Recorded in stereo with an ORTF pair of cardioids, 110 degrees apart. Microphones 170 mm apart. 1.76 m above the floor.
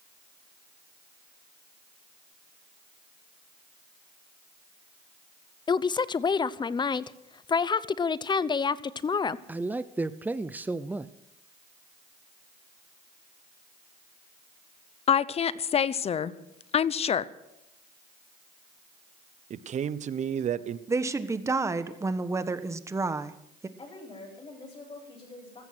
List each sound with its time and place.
5.7 s a woman speaking: 25° left, 0.7 m
9.5 s a man speaking: 10° right, 0.6 m
15.1 s a woman speaking: 35° left, 0.7 m
19.5 s a man speaking: 45° right, 0.9 m
20.9 s a woman speaking: 15° right, 1.4 m
23.8 s a woman speaking: 30° left, 9.5 m